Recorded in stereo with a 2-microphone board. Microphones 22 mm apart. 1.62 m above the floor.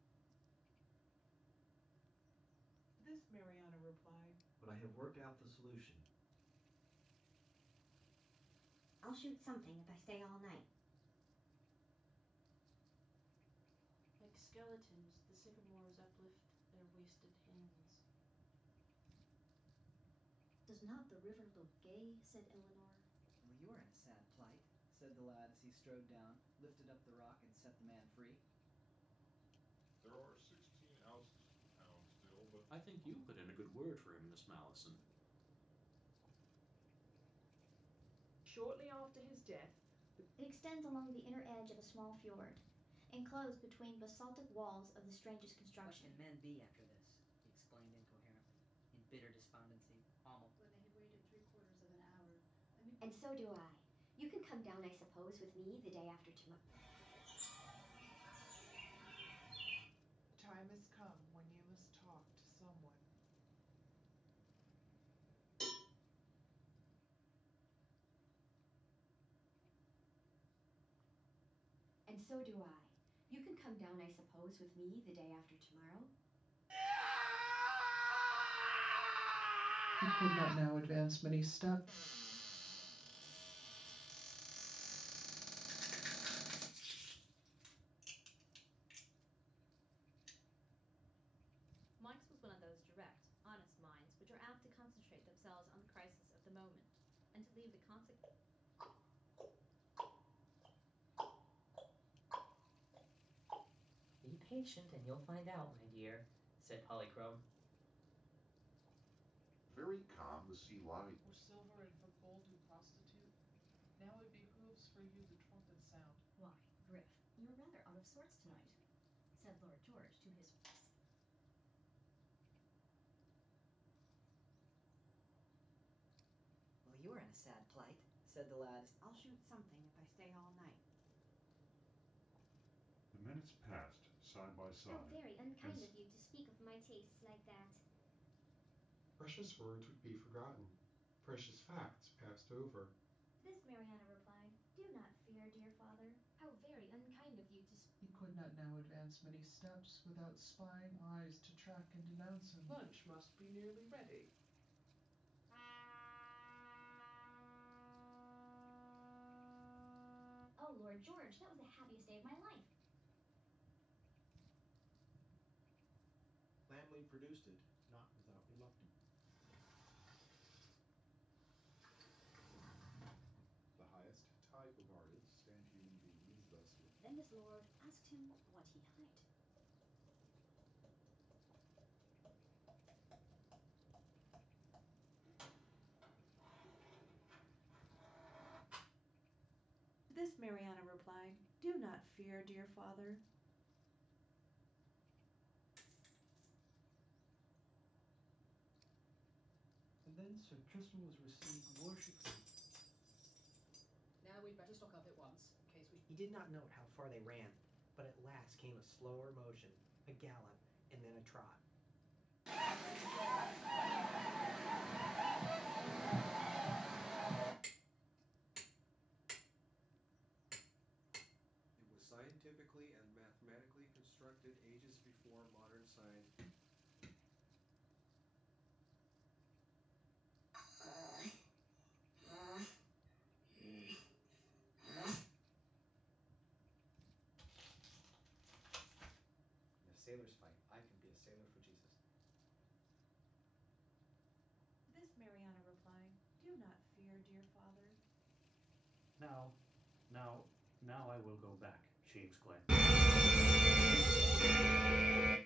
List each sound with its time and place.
3.0 s a woman speaking: 60° left (ahead or behind), 1.1 m; by 4.5 s 25° left (ahead or behind), 1.3 m
4.6 s a man speaking: 50° left (ahead or behind), 1.3 m
9.0 s a woman speaking: 40° left (ahead or behind), 1.4 m
14.2 s a woman speaking: 25° right (ahead or behind), 1.7 m
20.7 s a woman speaking: 10° right (ahead or behind), 0.7 m
23.4 s a man speaking: 30° right (ahead or behind), 0.5 m
30.0 s a man speaking: 45° left (ahead or behind), 0.9 m
32.7 s a man speaking: 5° right (ahead or behind), 0.6 m
38.5 s a man speaking: 55° right (ahead or behind), 0.5 m
40.4 s a woman speaking: 35° left (ahead or behind), 0.6 m
45.8 s a man speaking: 70° left (ahead or behind), 0.8 m
50.6 s a woman speaking: 10° right (ahead or behind), 1.2 m
53.0 s a woman speaking: 20° right (ahead or behind), 0.9 m
56.7 s a bird: 5° left (ahead or behind), 1.2 m
60.3 s a woman speaking: 55° right (ahead or behind), 0.7 m
65.6 s a cowbell: 30° left (ahead or behind), 1.4 m
72.1 s a woman speaking: 15° right (ahead or behind), 1.0 m
76.7 s a scream: 50° right (ahead or behind), 0.6 m
80.0 s a woman speaking: 50° right (ahead or behind), 0.7 m
81.9 s a cupboard door: 30° left (ahead or behind), 0.6 m
85.7 s a crack: 30° right (ahead or behind), 1.1 m
88.0 s a crack: 10° right (ahead or behind), 1.2 m
92.0 s a woman speaking: 55° right (ahead or behind), 0.6 m
98.2 s ticking: 35° right (ahead or behind), 1.6 m
104.2 s a man speaking: 5° right (ahead or behind), 1.0 m
109.7 s a man speaking: 20° left (ahead or behind), 1.1 m
111.2 s a woman speaking: 60° right (ahead or behind), 1.1 m
116.4 s a woman speaking: 20° right (ahead or behind), 1.8 m
120.6 s a dropped coin: 20° left (ahead or behind), 1.5 m
126.8 s a man speaking: 55° right (ahead or behind), 0.6 m
129.0 s a woman speaking: 10° right (ahead or behind), 0.5 m
133.1 s a man speaking: 20° right (ahead or behind), 1.6 m
134.9 s a woman speaking: 55° left (ahead or behind), 0.5 m
139.2 s a man speaking: 20° right (ahead or behind), 1.5 m
143.4 s a woman speaking: 75° right (ahead or behind), 1.1 m
146.4 s a woman speaking: 35° right (ahead or behind), 1.4 m
148.0 s a woman speaking: 15° right (ahead or behind), 1.7 m
152.7 s a woman speaking: 40° right (ahead or behind), 1.0 m
155.5 s a trumpet: 15° left (ahead or behind), 1.3 m
160.6 s a woman speaking: 75° right (ahead or behind), 1.1 m
166.7 s a man speaking: 45° right (ahead or behind), 1.1 m
169.0 s a sliding door: 30° right (ahead or behind), 1.0 m
173.8 s a man speaking: 40° right (ahead or behind), 0.9 m
177.0 s a woman speaking: 55° left (ahead or behind), 1.2 m
179.6 s tapping: 65° right (ahead or behind), 1.2 m
185.2 s keys jangling: 45° right (ahead or behind), 1.3 m
188.7 s a rattle: 75° right (ahead or behind), 1.0 m
190.1 s a woman speaking: 5° left (ahead or behind), 0.5 m
195.8 s a dropped coin: 10° right (ahead or behind), 1.2 m
200.1 s a man speaking: 40° right (ahead or behind), 1.0 m
201.4 s keys jangling: 40° right (ahead or behind), 1.0 m
204.2 s a man speaking: 45° left (ahead or behind), 1.0 m
206.1 s a man speaking: 35° right (ahead or behind), 0.5 m
212.5 s a bird: 30° right (ahead or behind), 0.7 m
217.6 s hammering: 10° right (ahead or behind), 1.5 m
221.8 s a man speaking: 55° right (ahead or behind), 0.7 m
226.4 s dripping: 30° right (ahead or behind), 1.1 m
230.5 s breathing: 20° right (ahead or behind), 1.5 m
237.4 s sawing: 10° right (ahead or behind), 0.6 m
239.8 s a man speaking: 70° right (ahead or behind), 0.9 m
244.9 s a woman speaking: 25° right (ahead or behind), 1.0 m
249.2 s a man speaking: 40° right (ahead or behind), 0.8 m
252.7 s a fire alarm: 55° right (ahead or behind), 0.7 m